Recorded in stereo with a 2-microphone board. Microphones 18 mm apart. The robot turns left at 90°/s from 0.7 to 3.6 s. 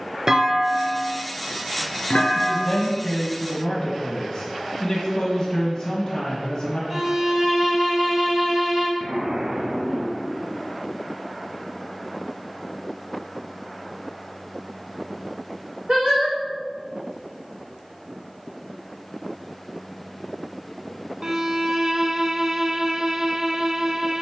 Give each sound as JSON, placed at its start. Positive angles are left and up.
{"t": 0.3, "sound": "a clunk", "azimuth_deg": -150, "distance_m": 1.6}
{"t": 2.4, "sound": "a man speaking", "azimuth_deg": 135, "distance_m": 1.3}
{"t": 6.9, "sound": "a violin", "side_deg": -15, "distance_m": 1.5}
{"t": 9.0, "sound": "an explosion", "side_deg": -55, "distance_m": 1.5}
{"t": 15.9, "sound": "singing", "side_deg": -65, "distance_m": 2.5}
{"t": 21.2, "sound": "a violin", "side_deg": -40, "distance_m": 0.7}